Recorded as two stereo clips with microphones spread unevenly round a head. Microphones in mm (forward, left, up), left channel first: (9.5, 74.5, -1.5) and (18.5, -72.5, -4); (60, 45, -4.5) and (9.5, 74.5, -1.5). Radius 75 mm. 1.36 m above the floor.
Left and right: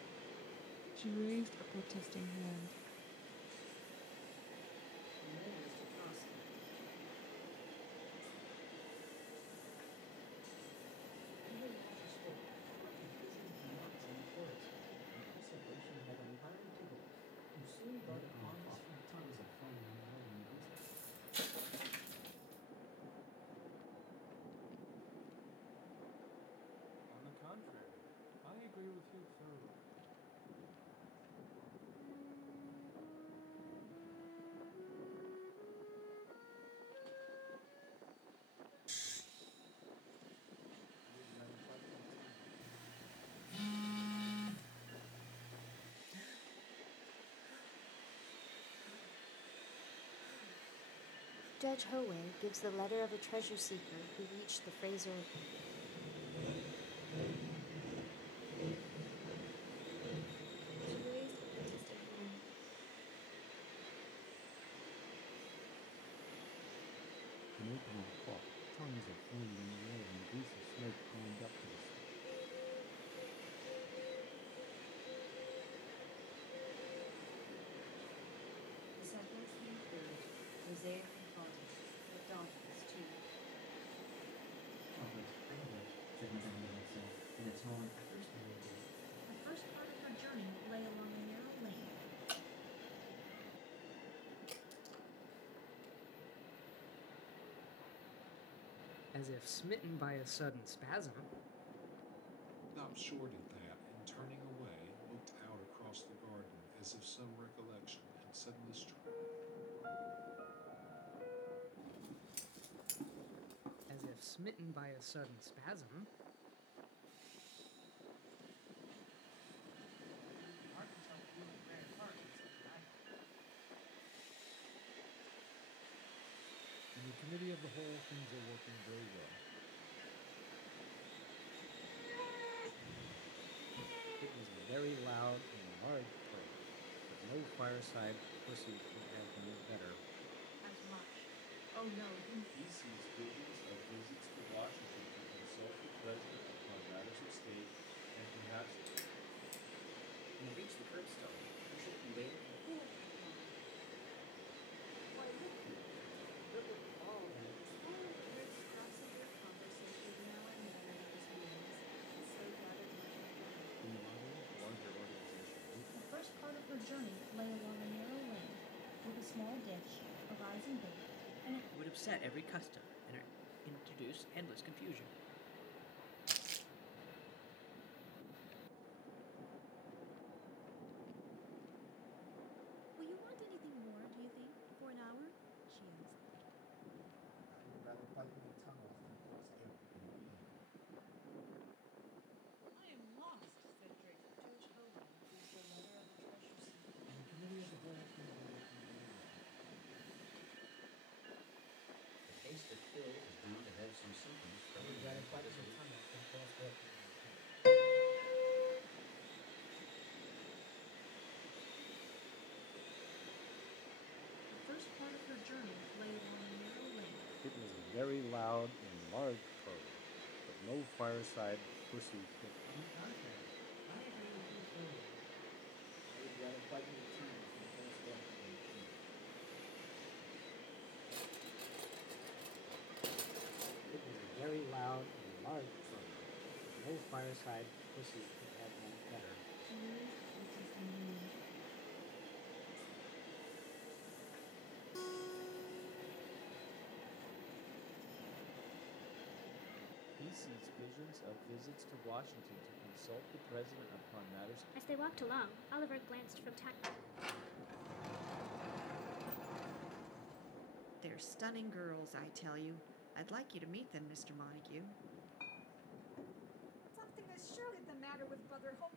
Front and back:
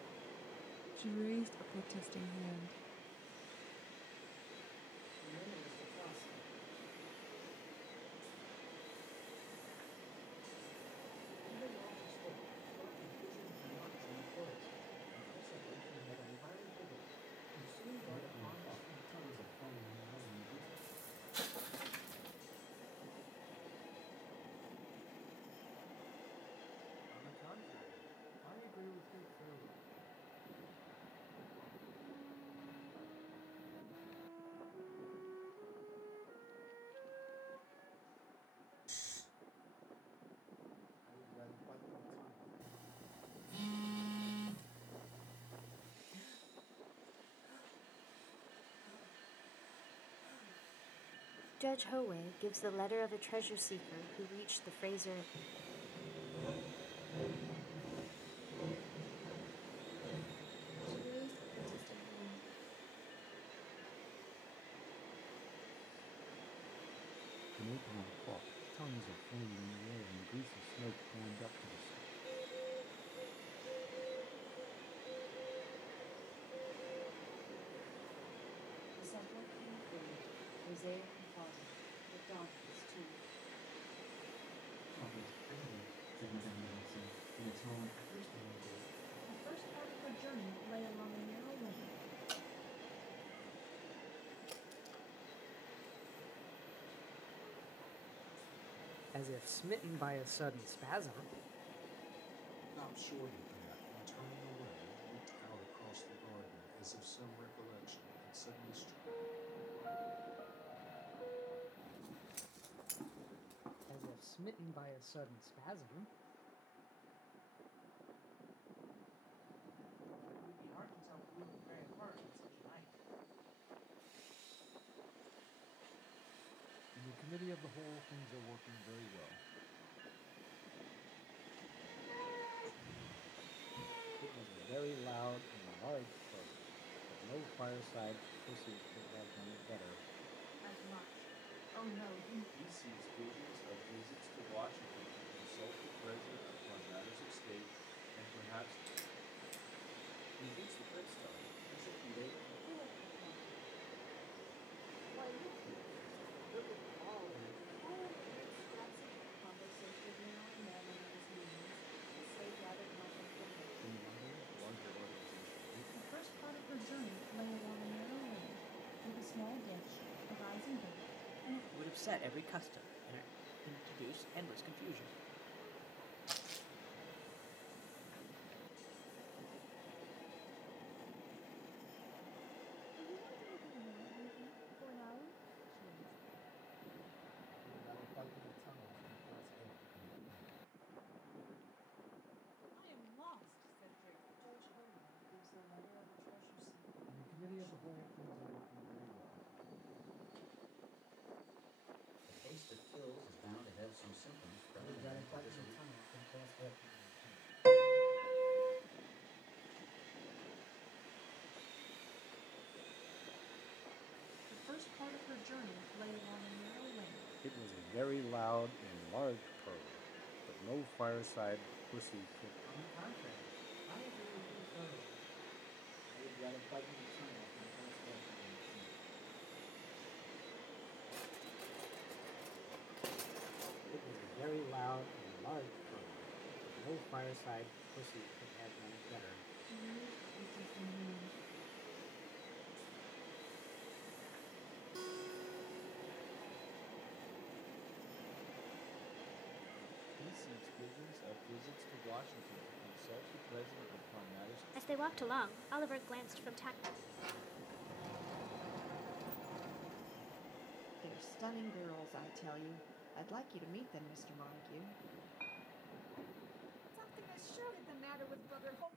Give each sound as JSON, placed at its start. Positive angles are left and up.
{"t": 1.0, "sound": "a woman speaking", "azimuth_deg": 10, "distance_m": 0.6}
{"t": 5.2, "sound": "a man speaking", "azimuth_deg": -70, "distance_m": 4.5}
{"t": 11.4, "sound": "a woman speaking", "azimuth_deg": -110, "distance_m": 5.0}
{"t": 18.0, "sound": "a man speaking", "azimuth_deg": -80, "distance_m": 6.0}
{"t": 20.8, "sound": "an explosion", "azimuth_deg": -140, "distance_m": 2.5}
{"t": 27.1, "sound": "a man speaking", "azimuth_deg": -30, "distance_m": 1.6}
{"t": 31.9, "sound": "a flute", "azimuth_deg": 160, "distance_m": 3.5}
{"t": 38.9, "sound": "snoring", "azimuth_deg": -75, "distance_m": 7.5}
{"t": 41.0, "sound": "a man speaking", "azimuth_deg": -85, "distance_m": 4.5}
{"t": 42.6, "sound": "a phone buzzing", "azimuth_deg": 180, "distance_m": 4.5}
{"t": 46.1, "sound": "a gasp", "azimuth_deg": -85, "distance_m": 7.0}
{"t": 51.6, "sound": "a woman speaking", "azimuth_deg": 25, "distance_m": 0.8}
{"t": 55.3, "sound": "sawing", "azimuth_deg": -125, "distance_m": 1.0}
{"t": 60.9, "sound": "a woman speaking", "azimuth_deg": -40, "distance_m": 5.0}
{"t": 67.6, "sound": "a man speaking", "azimuth_deg": 25, "distance_m": 0.5}
{"t": 72.1, "sound": "a bird", "azimuth_deg": 40, "distance_m": 0.8}
{"t": 79.0, "sound": "a woman speaking", "azimuth_deg": -60, "distance_m": 3.5}
{"t": 84.9, "sound": "a man speaking", "azimuth_deg": -30, "distance_m": 4.0}
{"t": 88.0, "sound": "a man speaking", "azimuth_deg": -120, "distance_m": 4.5}
{"t": 89.3, "sound": "a woman speaking", "azimuth_deg": -100, "distance_m": 2.0}
{"t": 92.3, "sound": "dripping", "azimuth_deg": -165, "distance_m": 1.5}
{"t": 94.5, "sound": "a crack", "azimuth_deg": -145, "distance_m": 5.0}
{"t": 99.1, "sound": "a man speaking", "azimuth_deg": 100, "distance_m": 0.9}
{"t": 101.3, "sound": "a dropped coin", "azimuth_deg": -10, "distance_m": 1.0}
{"t": 102.8, "sound": "a man speaking", "azimuth_deg": -40, "distance_m": 2.5}
{"t": 109.0, "sound": "a piano", "azimuth_deg": -65, "distance_m": 3.0}
{"t": 111.8, "sound": "scissors", "azimuth_deg": -140, "distance_m": 3.0}
{"t": 113.9, "sound": "a man speaking", "azimuth_deg": -70, "distance_m": 0.7}
{"t": 120.3, "sound": "a woman speaking", "azimuth_deg": -75, "distance_m": 7.0}
{"t": 127.0, "sound": "a man speaking", "azimuth_deg": -120, "distance_m": 0.6}
{"t": 131.7, "sound": "a cat meowing", "azimuth_deg": -60, "distance_m": 5.5}
{"t": 134.2, "sound": "a man speaking", "azimuth_deg": -70, "distance_m": 0.7}
{"t": 140.6, "sound": "a woman speaking", "azimuth_deg": -60, "distance_m": 3.5}
{"t": 142.5, "sound": "a man speaking", "azimuth_deg": -135, "distance_m": 3.5}
{"t": 148.9, "sound": "crushing", "azimuth_deg": -160, "distance_m": 2.5}
{"t": 150.4, "sound": "a man speaking", "azimuth_deg": -70, "distance_m": 6.0}
{"t": 152.7, "sound": "a woman speaking", "azimuth_deg": -155, "distance_m": 4.0}
{"t": 155.1, "sound": "a man speaking", "azimuth_deg": 150, "distance_m": 3.5}
{"t": 157.8, "sound": "a woman speaking", "azimuth_deg": -95, "distance_m": 4.0}
{"t": 163.8, "sound": "a man speaking", "azimuth_deg": 160, "distance_m": 1.1}
{"t": 165.9, "sound": "a woman speaking", "azimuth_deg": -20, "distance_m": 2.5}
{"t": 171.7, "sound": "a man speaking", "azimuth_deg": 125, "distance_m": 1.0}
{"t": 176.3, "sound": "crumpling", "azimuth_deg": -125, "distance_m": 0.9}
{"t": 183.0, "sound": "a woman speaking", "azimuth_deg": -90, "distance_m": 0.6}
{"t": 187.5, "sound": "a man speaking", "azimuth_deg": -75, "distance_m": 7.5}
{"t": 192.8, "sound": "a woman speaking", "azimuth_deg": -45, "distance_m": 1.7}
{"t": 194.4, "sound": "a woman speaking", "azimuth_deg": -55, "distance_m": 5.5}
{"t": 197.1, "sound": "a man speaking", "azimuth_deg": -130, "distance_m": 1.7}
{"t": 202.3, "sound": "a man speaking", "azimuth_deg": -65, "distance_m": 4.5}
{"t": 204.7, "sound": "a man speaking", "azimuth_deg": -40, "distance_m": 5.0}
{"t": 207.7, "sound": "a piano", "azimuth_deg": 110, "distance_m": 0.5}
{"t": 214.5, "sound": "a woman speaking", "azimuth_deg": 135, "distance_m": 3.0}
{"t": 217.4, "sound": "a man speaking", "azimuth_deg": 20, "distance_m": 0.5}
{"t": 222.7, "sound": "a man speaking", "azimuth_deg": -130, "distance_m": 4.0}
{"t": 226.1, "sound": "a man speaking", "azimuth_deg": -160, "distance_m": 3.5}
{"t": 231.1, "sound": "a drawer", "azimuth_deg": -145, "distance_m": 1.0}
{"t": 233.9, "sound": "a man speaking", "azimuth_deg": 10, "distance_m": 0.9}
{"t": 239.6, "sound": "a woman speaking", "azimuth_deg": -100, "distance_m": 3.0}
{"t": 244.9, "sound": "a guitar", "azimuth_deg": 165, "distance_m": 1.0}
{"t": 250.2, "sound": "a man speaking", "azimuth_deg": -155, "distance_m": 0.8}
{"t": 254.8, "sound": "a woman speaking", "azimuth_deg": 60, "distance_m": 0.8}
{"t": 256.8, "sound": "a sliding door", "azimuth_deg": -175, "distance_m": 0.7}
{"t": 261.0, "sound": "a woman speaking", "azimuth_deg": -75, "distance_m": 0.9}
{"t": 265.4, "sound": "a clink", "azimuth_deg": 25, "distance_m": 1.2}
{"t": 266.9, "sound": "a woman speaking", "azimuth_deg": 170, "distance_m": 1.9}